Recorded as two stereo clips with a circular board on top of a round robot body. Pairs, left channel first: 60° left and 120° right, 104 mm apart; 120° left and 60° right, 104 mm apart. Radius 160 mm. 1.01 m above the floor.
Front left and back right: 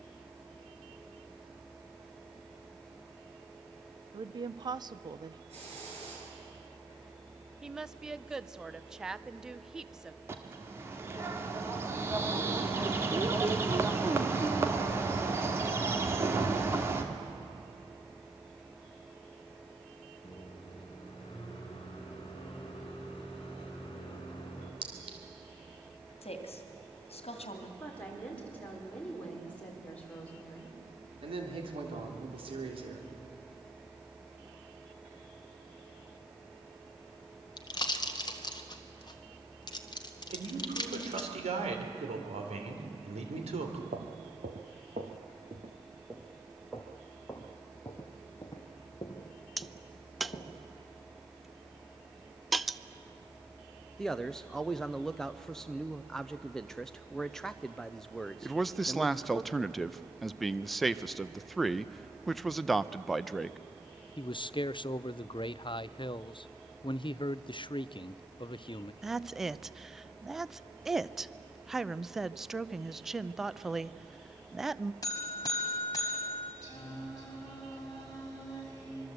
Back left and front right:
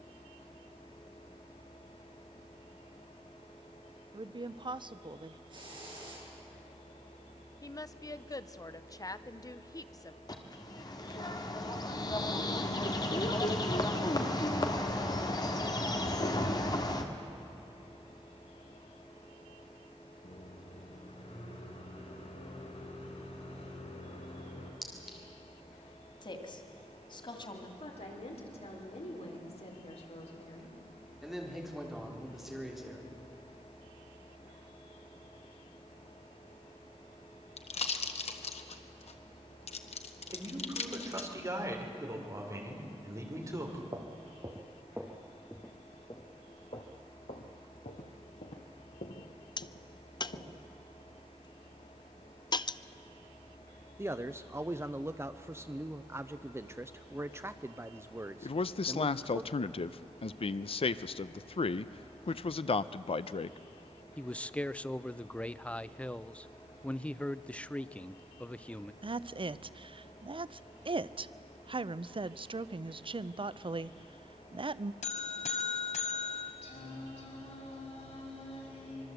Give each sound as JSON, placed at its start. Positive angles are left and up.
{"t": 4.1, "sound": "a woman speaking", "azimuth_deg": -85, "distance_m": 0.8}
{"t": 5.5, "sound": "a hiss", "azimuth_deg": -100, "distance_m": 8.0}
{"t": 7.6, "sound": "a woman speaking", "azimuth_deg": 160, "distance_m": 0.9}
{"t": 10.3, "sound": "a bird", "azimuth_deg": 175, "distance_m": 1.4}
{"t": 20.2, "sound": "a microwave", "azimuth_deg": 95, "distance_m": 4.5}
{"t": 24.8, "sound": "a clink", "azimuth_deg": -150, "distance_m": 3.0}
{"t": 26.2, "sound": "a woman speaking", "azimuth_deg": 75, "distance_m": 2.5}
{"t": 27.8, "sound": "a woman speaking", "azimuth_deg": 140, "distance_m": 4.5}
{"t": 31.2, "sound": "a man speaking", "azimuth_deg": -150, "distance_m": 3.5}
{"t": 37.6, "sound": "a pop", "azimuth_deg": 105, "distance_m": 1.4}
{"t": 40.3, "sound": "a man speaking", "azimuth_deg": -120, "distance_m": 3.0}
{"t": 43.9, "sound": "footsteps", "azimuth_deg": -115, "distance_m": 1.6}
{"t": 49.6, "sound": "a crack", "azimuth_deg": 150, "distance_m": 0.7}
{"t": 54.0, "sound": "a man speaking", "azimuth_deg": -20, "distance_m": 0.8}
{"t": 58.4, "sound": "a man speaking", "azimuth_deg": 150, "distance_m": 0.5}
{"t": 64.2, "sound": "a man speaking", "azimuth_deg": 45, "distance_m": 0.6}
{"t": 69.0, "sound": "a woman speaking", "azimuth_deg": -35, "distance_m": 0.6}
{"t": 75.0, "sound": "a buzzer", "azimuth_deg": 115, "distance_m": 1.2}
{"t": 76.6, "sound": "singing", "azimuth_deg": 115, "distance_m": 5.5}